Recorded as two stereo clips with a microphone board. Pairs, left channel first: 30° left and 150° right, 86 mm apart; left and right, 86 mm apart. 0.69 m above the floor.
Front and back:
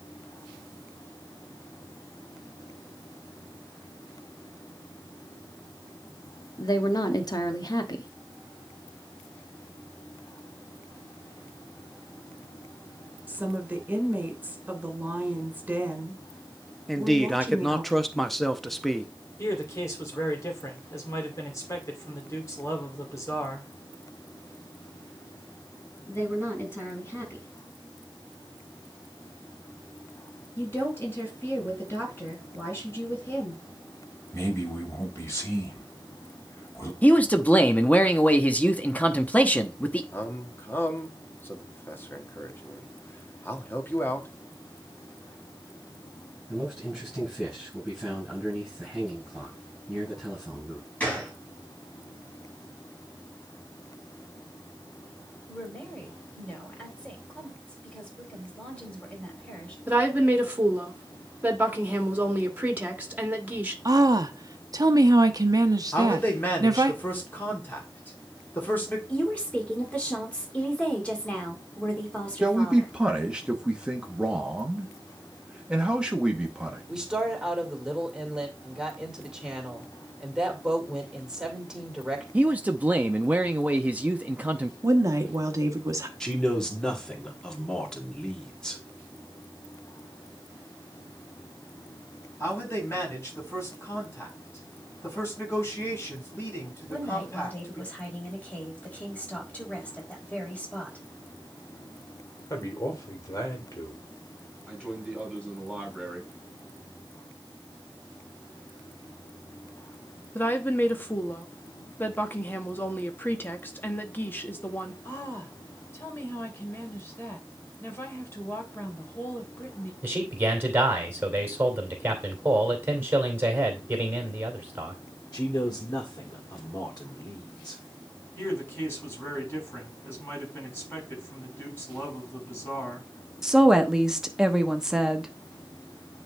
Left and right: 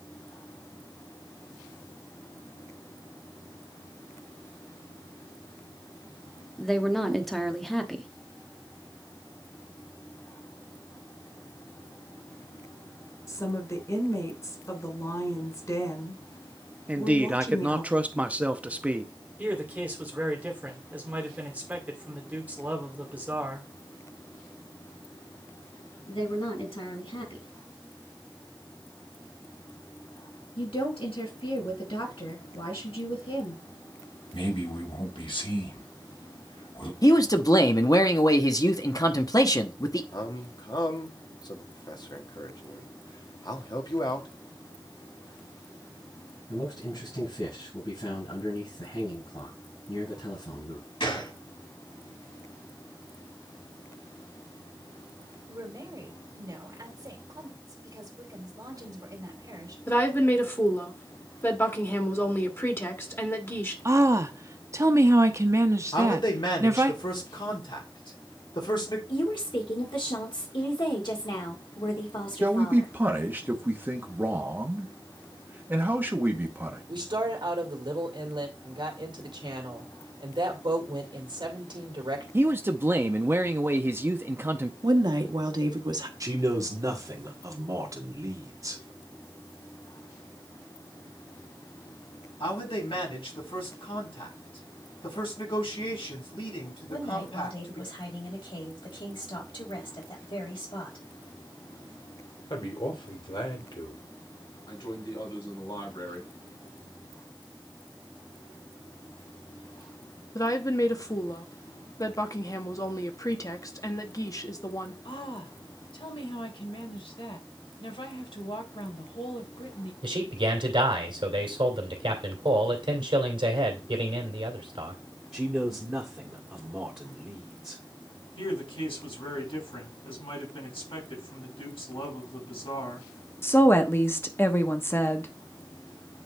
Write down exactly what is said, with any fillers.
They were not entirely happy. Some of the inmates of the lion's den. Indeed, I could not trust myself to speak. Here the case was very different, as might have been expected from the Duke's love of the bizarre. They were not entirely happy. You don't interfere with the doctor. Why should you with him? Maybe we won't be seen. We'll... He was to blame in wearing away his youth in contemplation with the... Come, come, said the professor encouragingly. I'll help you out. The most interesting fish will be found underneath the hanging clock, near the telephone booth. We're married, no, at Saint Clement's, because Wickham's lodgings were in that parish. That I have been made a fool of, that Buckingham was only a pretext, and that Guiche... Ah, tell me how I can manage that. How did they manage the I... first contact? The first... You were speaking of the Champs-Élysées just now, worthy foster Shall father. we be punished if we think wrong? And how shall we be punished? We started out of the little inlet and got into the channel, and that boat went in seventeen directions. He was to blame in wearing away his youth in contemplation. One night while David was... She knows nothing of Martin Leeds. How had they managed the first contact? The first negotiations leading to the One compact. One night while David was hiding in a cave, the king stopped to rest at that very spot. I'd be awfully glad to. I joined the others in the library. That I have been made a fool of, that Buckingham was only a pretext, and that Guiche is the one... Ah, tell me how I can manage that. And if I have to walk round the whole of Brittany... The sheep began to die, so they sold them to Captain Paul at ten shillings a head, giving in the other stock. She knows nothing of Martin Leeds. Here the case was very different, as might have been expected from the Duke's love of the bizarre. So, at least, everyone said.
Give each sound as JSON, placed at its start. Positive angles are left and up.
{"t": 6.6, "sound": "a woman speaking", "azimuth_deg": 5, "distance_m": 1.0}
{"t": 13.3, "sound": "a woman speaking", "azimuth_deg": 140, "distance_m": 2.0}
{"t": 16.9, "sound": "a man speaking", "azimuth_deg": -55, "distance_m": 0.7}
{"t": 19.4, "sound": "a man speaking", "azimuth_deg": -20, "distance_m": 2.5}
{"t": 26.1, "sound": "a woman speaking", "azimuth_deg": 90, "distance_m": 6.5}
{"t": 30.6, "sound": "a woman speaking", "azimuth_deg": 90, "distance_m": 6.5}
{"t": 34.3, "sound": "a man speaking", "azimuth_deg": 90, "distance_m": 3.5}
{"t": 37.0, "sound": "a man speaking", "azimuth_deg": 95, "distance_m": 0.9}
{"t": 40.1, "sound": "a man speaking", "azimuth_deg": 90, "distance_m": 1.3}
{"t": 46.5, "sound": "a man speaking", "azimuth_deg": 115, "distance_m": 4.5}
{"t": 51.0, "sound": "a gunshot", "azimuth_deg": 105, "distance_m": 4.5}
{"t": 55.5, "sound": "a woman speaking", "azimuth_deg": -45, "distance_m": 3.0}
{"t": 59.9, "sound": "a woman speaking", "azimuth_deg": 145, "distance_m": 1.6}
{"t": 63.9, "sound": "a woman speaking", "azimuth_deg": -130, "distance_m": 0.8}
{"t": 65.9, "sound": "a man speaking", "azimuth_deg": 95, "distance_m": 2.5}
{"t": 69.1, "sound": "a woman speaking", "azimuth_deg": 105, "distance_m": 1.8}
{"t": 72.4, "sound": "a man speaking", "azimuth_deg": -90, "distance_m": 0.9}
{"t": 76.9, "sound": "a woman speaking", "azimuth_deg": -70, "distance_m": 2.5}
{"t": 82.3, "sound": "a man speaking", "azimuth_deg": -105, "distance_m": 0.5}
{"t": 84.8, "sound": "a woman speaking", "azimuth_deg": -110, "distance_m": 1.1}
{"t": 86.2, "sound": "a man speaking", "azimuth_deg": -50, "distance_m": 1.9}
{"t": 92.4, "sound": "a man speaking", "azimuth_deg": 90, "distance_m": 5.0}
{"t": 96.9, "sound": "a woman speaking", "azimuth_deg": 100, "distance_m": 4.0}
{"t": 102.5, "sound": "a man speaking", "azimuth_deg": 75, "distance_m": 3.0}
{"t": 104.7, "sound": "a man speaking", "azimuth_deg": 110, "distance_m": 4.0}
{"t": 110.3, "sound": "a woman speaking", "azimuth_deg": 85, "distance_m": 0.9}
{"t": 115.0, "sound": "a woman speaking", "azimuth_deg": 90, "distance_m": 2.5}
{"t": 120.0, "sound": "a man speaking", "azimuth_deg": -85, "distance_m": 2.5}
{"t": 125.3, "sound": "a man speaking", "azimuth_deg": -15, "distance_m": 2.0}
{"t": 128.4, "sound": "a man speaking", "azimuth_deg": 95, "distance_m": 5.0}
{"t": 133.4, "sound": "a woman speaking", "azimuth_deg": 130, "distance_m": 1.0}